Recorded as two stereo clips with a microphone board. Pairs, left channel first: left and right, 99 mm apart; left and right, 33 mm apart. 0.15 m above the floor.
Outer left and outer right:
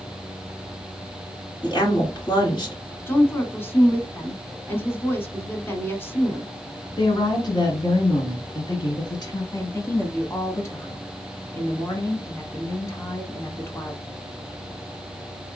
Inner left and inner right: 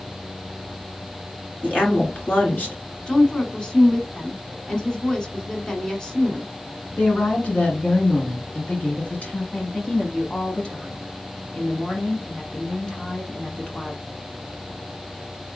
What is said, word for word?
The animal plunged. Stormthorpe was soon with them, and his voice was with them yet soon. They arrived at that very moment at the gate of the town. I'm thinking of you all the time, in the morning and at the noontide and at the twilight.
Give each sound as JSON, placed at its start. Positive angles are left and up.
{"t": 1.6, "sound": "a woman speaking", "side_deg": 45, "distance_m": 2.5}
{"t": 3.1, "sound": "a woman speaking", "side_deg": 20, "distance_m": 1.2}
{"t": 7.0, "sound": "a woman speaking", "side_deg": 45, "distance_m": 2.0}
{"t": 9.5, "sound": "a woman speaking", "side_deg": 25, "distance_m": 1.2}